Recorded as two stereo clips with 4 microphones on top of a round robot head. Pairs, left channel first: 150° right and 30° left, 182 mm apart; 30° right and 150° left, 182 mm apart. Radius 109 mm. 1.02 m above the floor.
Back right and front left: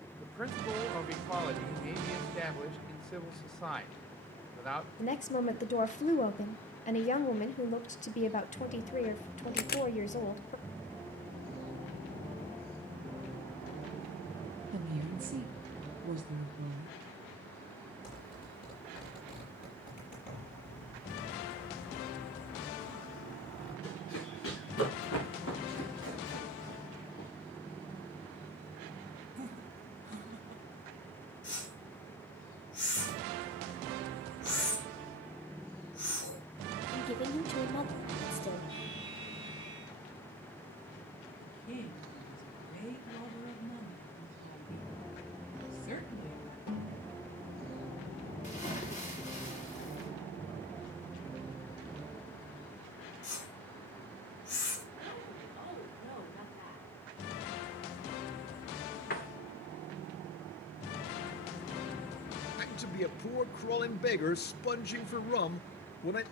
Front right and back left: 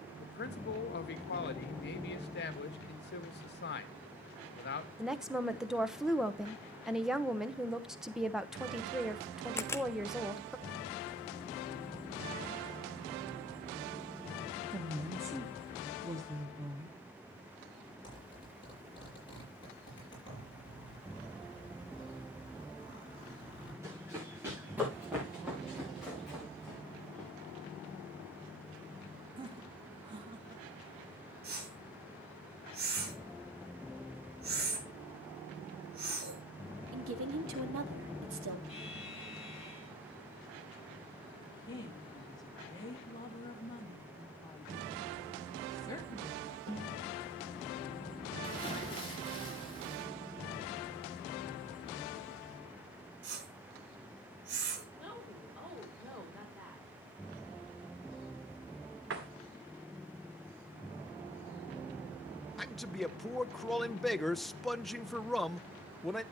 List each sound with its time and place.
0.2 s a man speaking: 60° right, 1.4 m
5.0 s a woman speaking: 125° right, 0.9 m
9.6 s a camera shutter: 110° right, 0.7 m
14.7 s a woman speaking: 75° left, 1.1 m
18.0 s a zipper: 100° right, 8.5 m
23.8 s running footsteps: 135° right, 9.5 m; by 27.3 s 115° right, 8 m
29.4 s laughter: 80° left, 1.6 m
31.4 s a whoosh: 175° right, 4 m
36.9 s a woman speaking: 150° left, 1.8 m
38.7 s a buzzer: 125° right, 9.5 m
41.4 s a woman speaking: 100° right, 2 m
46.7 s a snare drum: 175° left, 5.5 m
48.4 s a splash: 95° right, 4 m
53.2 s a whoosh: straight behind, 1.6 m
55.0 s a woman speaking: 125° right, 5.5 m
59.1 s a door slam: 170° left, 2.0 m
62.6 s a man speaking: 120° right, 0.6 m